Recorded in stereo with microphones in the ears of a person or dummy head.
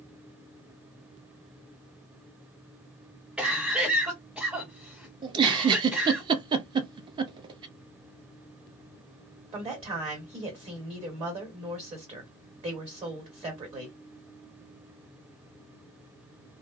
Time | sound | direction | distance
3.4 | a cough | 5° right (ahead or behind) | 0.9 m
5.2 | a giggle | 30° right (ahead or behind) | 0.5 m
9.5 | a woman speaking | 25° right (ahead or behind) | 1.3 m